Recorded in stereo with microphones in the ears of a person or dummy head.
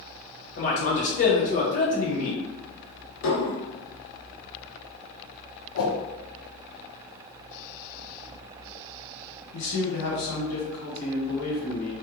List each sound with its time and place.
0.6 s a man speaking: 50° left (ahead or behind), 1.0 m
3.2 s dishes clattering: 85° left, 1.5 m
5.8 s a whoosh: 60° left (ahead or behind), 0.9 m
9.5 s a man speaking: 85° left, 1.8 m